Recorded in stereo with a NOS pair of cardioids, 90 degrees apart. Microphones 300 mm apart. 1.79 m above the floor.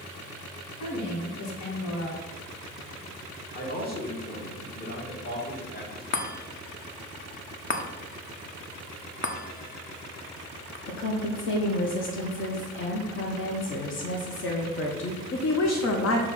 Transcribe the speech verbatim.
Her name was Anne Morel. I also enjoyed that I could always practice. The compensating resistances and counteranswers necessary for a duty. If you wish for a life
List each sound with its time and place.
0.8 s a woman speaking: 70° left, 2.5 m
3.5 s a man speaking: 30° left, 3 m
6.1 s a chime: 40° left, 1.1 m
10.9 s a woman speaking: 45° left, 1.3 m
15.3 s a woman speaking: 60° left, 1.1 m